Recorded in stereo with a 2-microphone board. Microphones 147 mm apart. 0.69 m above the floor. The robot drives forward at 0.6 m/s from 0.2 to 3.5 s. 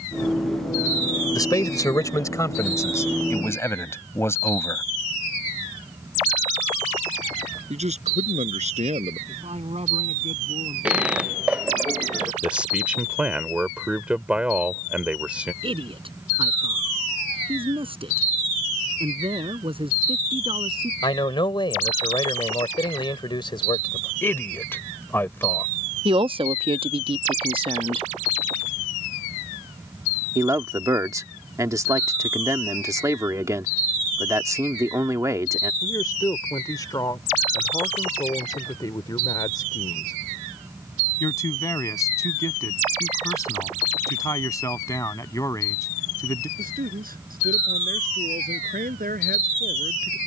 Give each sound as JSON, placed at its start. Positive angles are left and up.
{"t": 1.3, "sound": "a man speaking", "side_deg": 25}
{"t": 7.7, "sound": "a man speaking", "side_deg": -50}
{"t": 9.3, "sound": "a man speaking", "side_deg": -45}
{"t": 10.8, "sound": "a squeak", "side_deg": -5}
{"t": 12.4, "sound": "a man speaking", "side_deg": -10}
{"t": 15.6, "sound": "a man speaking", "side_deg": -35}
{"t": 21.0, "sound": "a man speaking", "side_deg": 35}
{"t": 24.2, "sound": "a man speaking", "side_deg": 15}
{"t": 26.1, "sound": "a woman speaking", "side_deg": -35}
{"t": 30.4, "sound": "a man speaking", "side_deg": -20}
{"t": 35.8, "sound": "a woman speaking", "side_deg": 25}
{"t": 41.2, "sound": "a man speaking", "side_deg": 20}
{"t": 46.6, "sound": "a man speaking", "side_deg": -75}